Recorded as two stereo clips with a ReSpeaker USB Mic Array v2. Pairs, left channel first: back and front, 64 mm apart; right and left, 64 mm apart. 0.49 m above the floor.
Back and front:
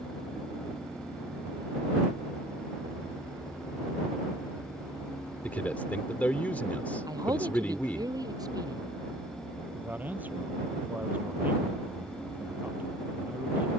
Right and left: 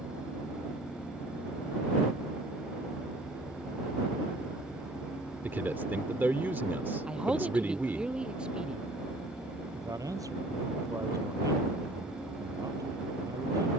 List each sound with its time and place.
5.4 s a man speaking: 130° left
7.1 s a man speaking: 15° left
9.7 s a man speaking: 65° left